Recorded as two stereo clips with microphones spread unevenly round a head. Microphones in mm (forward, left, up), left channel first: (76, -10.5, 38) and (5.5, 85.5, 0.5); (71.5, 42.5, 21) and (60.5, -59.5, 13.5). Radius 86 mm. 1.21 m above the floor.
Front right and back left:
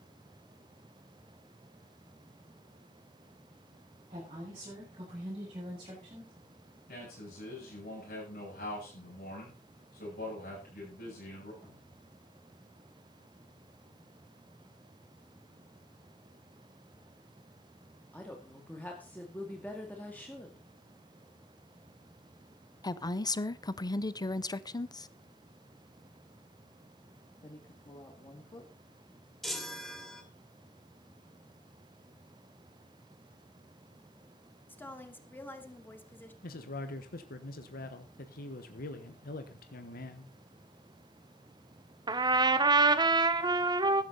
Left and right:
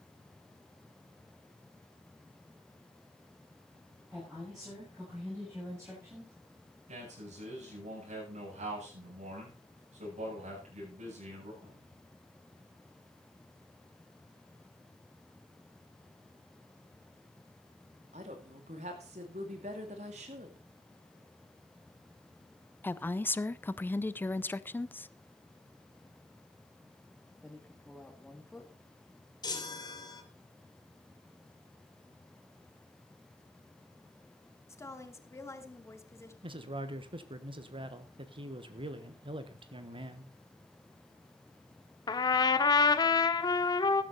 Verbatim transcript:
Have I, sir, comprehended your instructions? Chances is you won't have no house in the morning, so Bud will have to get busy and run. I don't know. Perhaps it will be better that I should. Have I, sir, comprehended your instructions? Then he could pull out one foot. Stallings, realizing the boy's position. Missus Rogers whispered Missus Rattle that he was really an elegant young man.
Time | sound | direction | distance
4.1 | a woman speaking | 175° left | 6.5 m
6.9 | a man speaking | 95° right | 8 m
11.6 | a cupboard door | 165° right | 6.5 m
18.1 | a woman speaking | 135° right | 2.5 m
22.8 | a woman speaking | 10° left | 0.8 m
27.4 | a woman speaking | straight ahead | 2.5 m
29.4 | a chime | 35° left | 3.5 m
34.7 | a woman speaking | 20° left | 2.5 m
36.4 | a man speaking | 65° right | 1.3 m
42.1 | a trumpet | 65° left | 0.9 m